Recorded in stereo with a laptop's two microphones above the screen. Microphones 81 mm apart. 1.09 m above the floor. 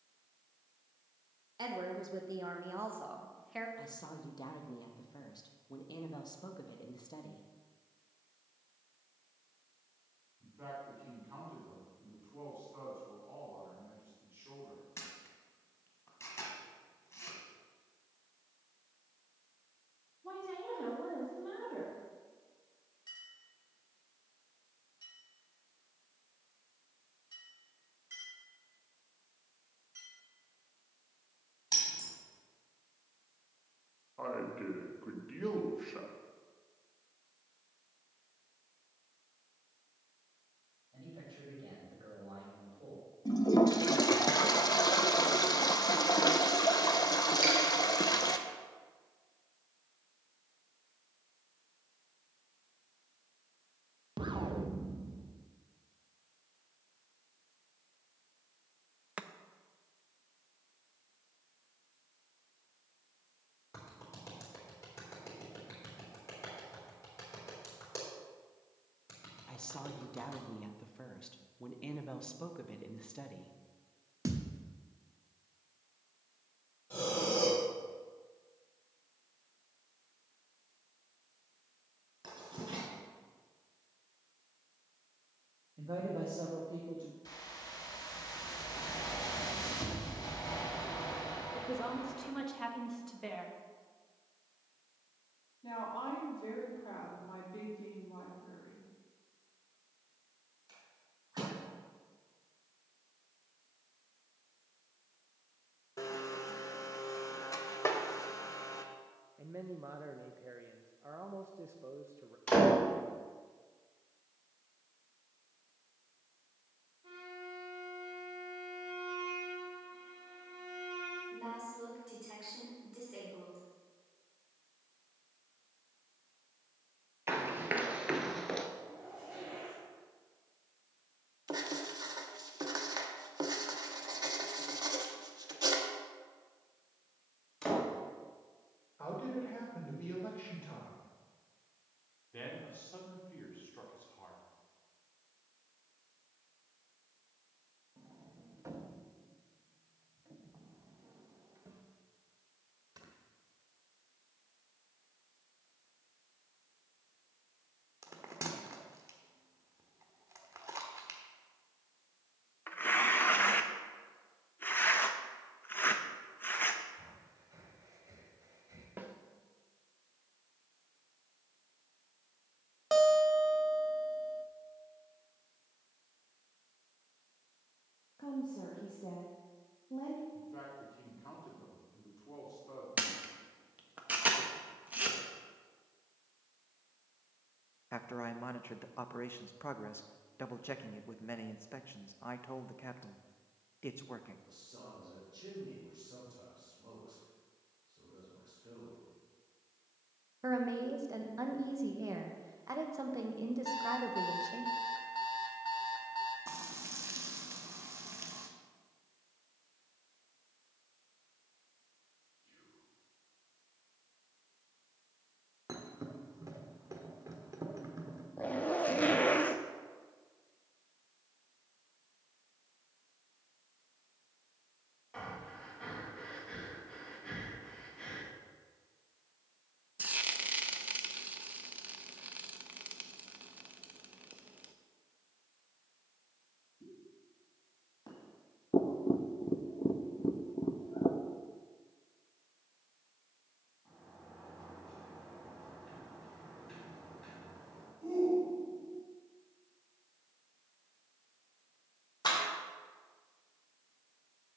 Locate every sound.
1.6 s a woman speaking: 60° right (ahead or behind), 1.2 m; by 3.7 s 5° left (ahead or behind), 0.9 m
3.8 s a woman speaking: 55° left (ahead or behind), 1.1 m
10.4 s a man speaking: 30° right (ahead or behind), 4 m
15.0 s a camera shutter: 35° left (ahead or behind), 1.5 m
20.2 s a woman speaking: 5° right (ahead or behind), 1.4 m
23.1 s a clink: 60° left (ahead or behind), 2.5 m
28.1 s a clink: 35° right (ahead or behind), 3.5 m
31.7 s breaking glass: 55° left (ahead or behind), 2.5 m
34.2 s a man speaking: centre (ahead or behind), 1.2 m
40.9 s a man speaking: 85° right, 4.5 m
43.2 s a toilet flushing: 50° left (ahead or behind), 0.6 m
47.4 s dripping: 15° right (ahead or behind), 1.8 m
54.2 s an explosion: 80° right, 0.6 m
59.2 s chopping: 15° right (ahead or behind), 0.5 m
63.7 s a clap: 35° left (ahead or behind), 3.5 m
69.5 s a woman speaking: 10° left (ahead or behind), 0.6 m
74.2 s a thud: 40° right (ahead or behind), 0.7 m
76.9 s breathing: 25° left (ahead or behind), 4 m
82.2 s writing: 75° right (ahead or behind), 4 m
85.8 s a woman speaking: 75° right (ahead or behind), 1.3 m
87.2 s a whoosh: 50° left (ahead or behind), 1.2 m
91.5 s a woman speaking: 5° left (ahead or behind), 1.7 m
95.6 s a woman speaking: 75° left (ahead or behind), 2 m
100.7 s a rattle: 55° right (ahead or behind), 3 m
106.0 s a blender: 40° left (ahead or behind), 0.7 m
107.8 s a snare drum: 35° left (ahead or behind), 0.9 m
109.4 s a man speaking: 35° right (ahead or behind), 0.6 m
112.5 s a door slam: 15° left (ahead or behind), 3.5 m
117.0 s a violin: 85° right, 2.5 m
121.3 s a woman speaking: 5° right (ahead or behind), 2.5 m
127.3 s running footsteps: 30° right (ahead or behind), 1.5 m; by 128.7 s 10° left (ahead or behind), 1.0 m
128.8 s a zipper: 15° right (ahead or behind), 2.5 m
131.5 s writing: 55° right (ahead or behind), 1.0 m
137.6 s a door slam: 10° left (ahead or behind), 1.5 m
139.0 s a man speaking: 20° left (ahead or behind), 3.5 m
142.3 s a man speaking: 20° left (ahead or behind), 2.5 m
148.0 s a sliding door: 40° right (ahead or behind), 1.0 m
153.0 s snoring: 55° right (ahead or behind), 1.3 m
158.0 s a bell: 40° right (ahead or behind), 1.2 m
162.7 s tearing paper: 25° left (ahead or behind), 0.7 m
167.0 s breathing: 45° right (ahead or behind), 1.3 m
169.0 s a snare drum: 25° right (ahead or behind), 0.6 m
172.9 s a guitar: centre (ahead or behind), 1.0 m
178.2 s a woman speaking: 65° left (ahead or behind), 1.2 m
180.3 s a man speaking: 45° left (ahead or behind), 3 m
183.0 s a camera shutter: 20° right (ahead or behind), 1.2 m
187.9 s a man speaking: 30° left (ahead or behind), 0.7 m
194.5 s a man speaking: 60° right (ahead or behind), 3 m
200.4 s a woman speaking: 45° right (ahead or behind), 0.9 m
203.7 s an alarm clock: 70° left (ahead or behind), 1.5 m
206.5 s frying: 30° right (ahead or behind), 0.7 m
212.4 s whispering: 40° right (ahead or behind), 3 m
215.7 s a thud: 45° right (ahead or behind), 1.3 m
218.4 s a zipper: 20° left (ahead or behind), 0.5 m
225.1 s breathing: 10° left (ahead or behind), 1.0 m
230.0 s frying: 20° right (ahead or behind), 0.7 m
236.8 s a pop: 55° left (ahead or behind), 2.5 m
238.7 s tapping: 70° left (ahead or behind), 0.6 m
243.8 s a sliding door: 10° left (ahead or behind), 2.5 m
248.0 s a shout: 25° right (ahead or behind), 3.5 m
252.2 s a clap: 60° left (ahead or behind), 2.5 m